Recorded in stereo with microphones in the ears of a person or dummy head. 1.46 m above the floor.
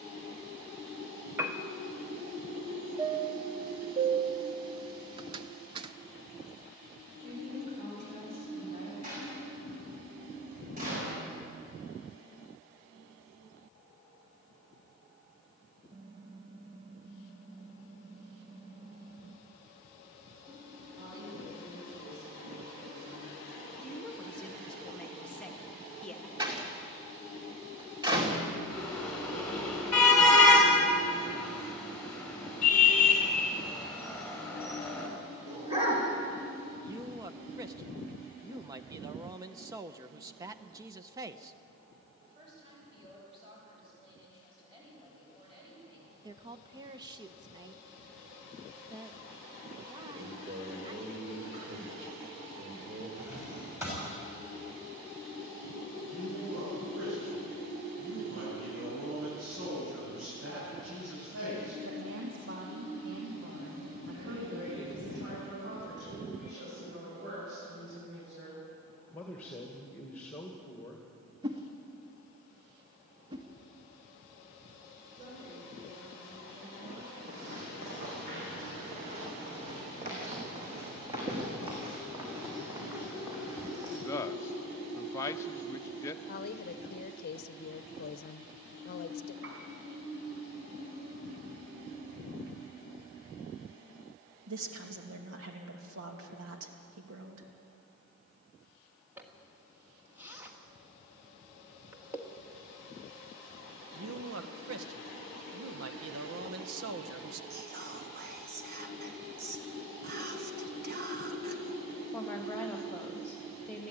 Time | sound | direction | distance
1.4 | a piano | 10° right (ahead or behind) | 1.3 m
3.0 | a chime | 25° right (ahead or behind) | 0.8 m
7.2 | a woman speaking | 50° right (ahead or behind) | 8.5 m
9.0 | a door slam | 50° right (ahead or behind) | 8 m
15.9 | typing on a keyboard | 30° right (ahead or behind) | 1.3 m
20.9 | a woman speaking | 25° right (ahead or behind) | 8.5 m
23.8 | a woman speaking | 5° left (ahead or behind) | 1.5 m
26.4 | a door slam | 25° right (ahead or behind) | 2.5 m
28.7 | a car horn | 5° left (ahead or behind) | 4 m
35.5 | a dog barking | 35° right (ahead or behind) | 5.5 m
36.8 | a man speaking | 15° right (ahead or behind) | 0.9 m
42.2 | a woman speaking | 25° right (ahead or behind) | 9 m
46.2 | a woman speaking | 20° right (ahead or behind) | 1.0 m
50.1 | a man speaking | 40° right (ahead or behind) | 4.5 m
53.2 | a drawer | 15° right (ahead or behind) | 5.5 m
56.0 | a man speaking | 75° right (ahead or behind) | 9.5 m
61.8 | a woman speaking | 75° right (ahead or behind) | 2 m
64.1 | a woman speaking | 60° right (ahead or behind) | 9.5 m
69.1 | a man speaking | 10° left (ahead or behind) | 1.8 m
71.4 | a whoosh | 35° right (ahead or behind) | 1.6 m
75.2 | a woman speaking | 30° right (ahead or behind) | 6.5 m
77.3 | footsteps | 55° right (ahead or behind) | 6.5 m
84.0 | a man speaking | 20° left (ahead or behind) | 0.8 m
86.3 | a woman speaking | 50° left (ahead or behind) | 0.8 m
89.4 | a piano | 75° right (ahead or behind) | 4 m
94.5 | a woman speaking | 80° right | 2.5 m
99.2 | a zipper | 10° right (ahead or behind) | 1.6 m
103.9 | a man speaking | 80° right | 1.4 m
107.5 | whispering | 55° right (ahead or behind) | 1.8 m
112.1 | a woman speaking | 5° left (ahead or behind) | 2.5 m